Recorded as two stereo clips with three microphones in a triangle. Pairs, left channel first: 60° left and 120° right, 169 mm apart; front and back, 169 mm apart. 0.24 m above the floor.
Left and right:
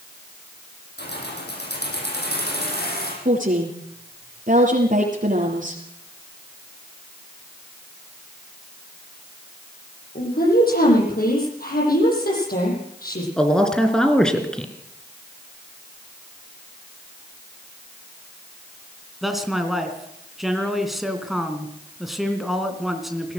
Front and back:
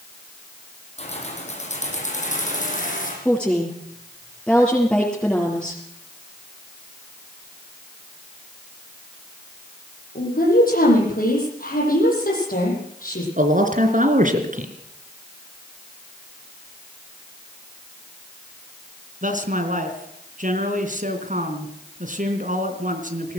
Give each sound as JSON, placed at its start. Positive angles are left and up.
{"t": 1.0, "sound": "keys jangling", "azimuth_deg": 50, "distance_m": 7.0}
{"t": 3.2, "sound": "a woman speaking", "azimuth_deg": -85, "distance_m": 5.0}
{"t": 10.2, "sound": "a woman speaking", "azimuth_deg": 30, "distance_m": 10.0}
{"t": 13.4, "sound": "a man speaking", "azimuth_deg": 145, "distance_m": 3.0}
{"t": 19.2, "sound": "a man speaking", "azimuth_deg": 150, "distance_m": 3.5}